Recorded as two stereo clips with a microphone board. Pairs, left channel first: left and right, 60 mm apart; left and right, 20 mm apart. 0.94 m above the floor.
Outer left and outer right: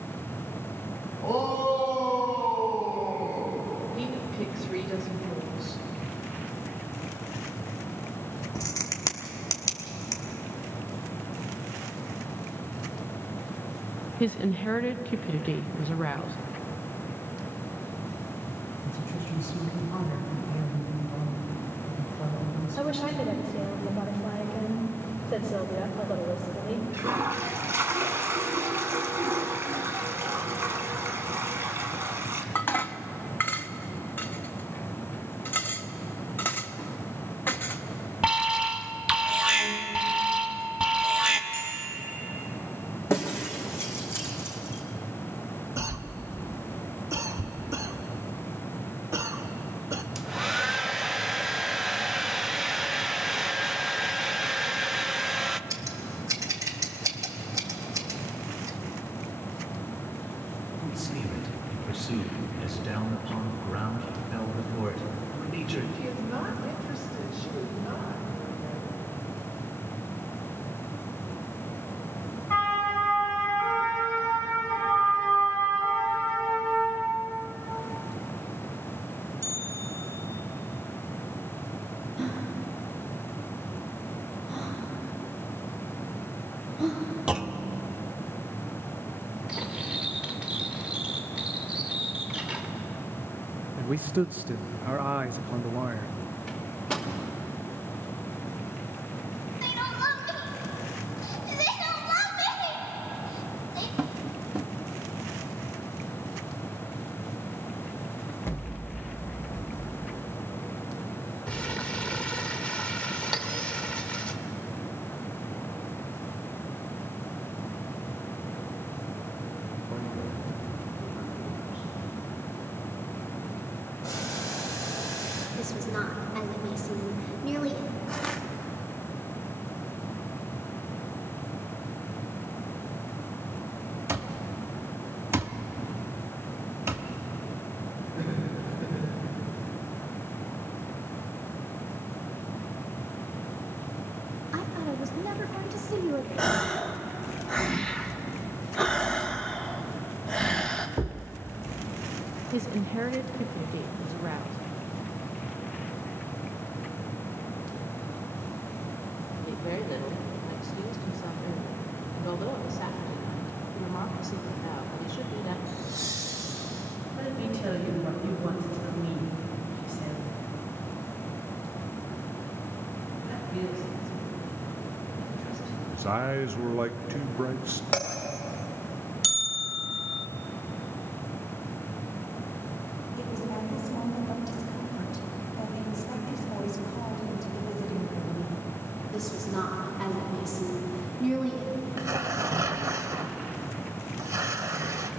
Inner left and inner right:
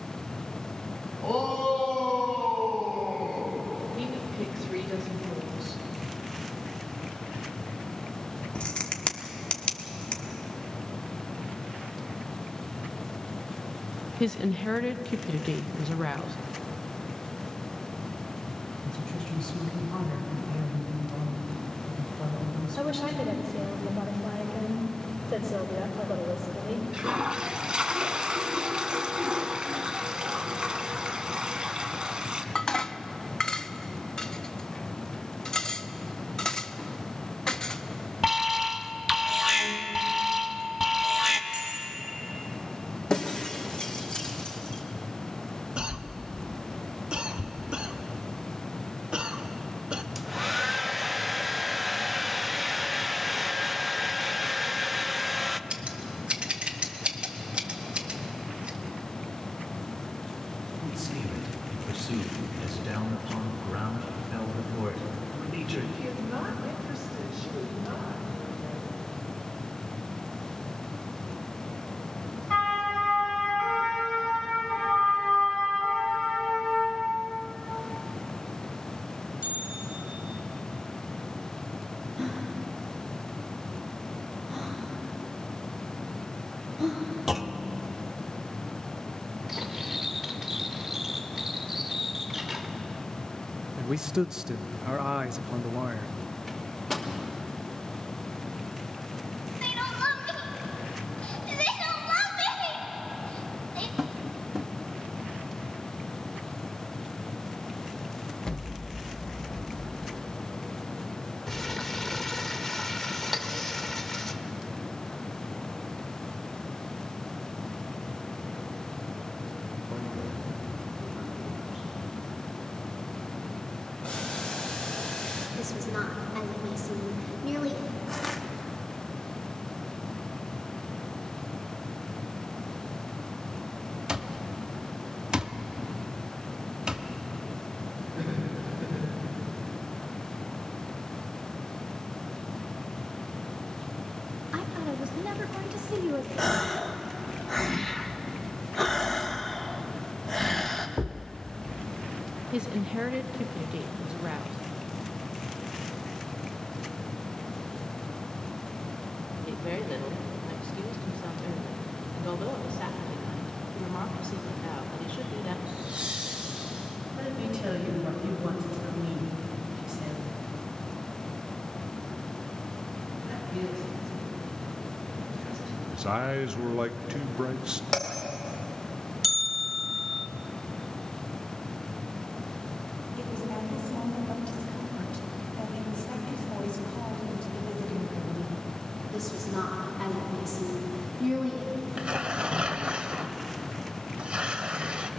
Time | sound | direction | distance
1.2 | a shout | 55° left (ahead or behind) | 7 m
3.9 | a woman speaking | 5° left (ahead or behind) | 4 m
8.6 | a crack | 75° left (ahead or behind) | 1.3 m
14.2 | a woman speaking | 25° left (ahead or behind) | 0.6 m
18.8 | a woman speaking | 40° left (ahead or behind) | 5 m
22.8 | a woman speaking | 15° left (ahead or behind) | 3 m
26.9 | a toilet flushing | 45° right (ahead or behind) | 1.3 m
32.5 | dishes clattering | 35° left (ahead or behind) | 0.7 m
38.2 | an alarm | 15° right (ahead or behind) | 1.2 m
41.5 | a bicycle bell | 35° right (ahead or behind) | 7 m
43.1 | breaking glass | 45° left (ahead or behind) | 3 m
45.8 | a cough | 55° right (ahead or behind) | 1.1 m
50.1 | a hair dryer | 5° right (ahead or behind) | 0.6 m
55.7 | scissors | 65° right (ahead or behind) | 1.4 m
60.8 | a man speaking | centre (ahead or behind) | 3.5 m
65.9 | a woman speaking | 15° right (ahead or behind) | 4 m
72.5 | a siren | 35° left (ahead or behind) | 8 m
79.4 | a bell | 65° right (ahead or behind) | 1.6 m
82.2 | a gasp | 5° right (ahead or behind) | 5 m
87.3 | a clunk | 15° right (ahead or behind) | 0.9 m
89.5 | cutlery clinking | 15° right (ahead or behind) | 1.8 m
93.8 | a man speaking | 30° right (ahead or behind) | 0.6 m
96.5 | a microwave | 15° left (ahead or behind) | 2.5 m
99.6 | crying | 80° left | 1.5 m
104.0 | tapping | 15° right (ahead or behind) | 0.9 m
108.5 | an explosion | 40° left (ahead or behind) | 0.6 m
111.5 | crumpling | 20° left (ahead or behind) | 1.2 m
113.3 | a bell | 5° right (ahead or behind) | 2.5 m
119.9 | a man speaking | 25° right (ahead or behind) | 4 m
124.0 | boiling | 80° left | 4.5 m
125.6 | a woman speaking | 10° left (ahead or behind) | 2.5 m
128.1 | crushing | 15° left (ahead or behind) | 1.4 m
134.1 | an alarm clock | 40° right (ahead or behind) | 1.0 m
138.2 | laughter | 40° right (ahead or behind) | 9 m
144.5 | a woman speaking | 60° right (ahead or behind) | 1.4 m
146.4 | a gasp | 15° left (ahead or behind) | 0.9 m
151.0 | a thud | 55° right (ahead or behind) | 1.9 m
152.5 | a woman speaking | 50° right (ahead or behind) | 0.8 m
159.4 | a woman speaking | 85° left | 2.5 m
165.7 | laughter | 65° right (ahead or behind) | 4.5 m
167.1 | a woman speaking | 25° right (ahead or behind) | 5 m
173.3 | a woman speaking | 20° left (ahead or behind) | 8.5 m
175.9 | a man speaking | 45° right (ahead or behind) | 0.9 m
177.9 | a bell | 25° left (ahead or behind) | 2 m
179.2 | a bell | centre (ahead or behind) | 0.9 m
183.2 | a woman speaking | 80° left | 5 m
189.1 | a woman speaking | 5° left (ahead or behind) | 2.5 m
192.0 | tearing paper | 60° right (ahead or behind) | 1.1 m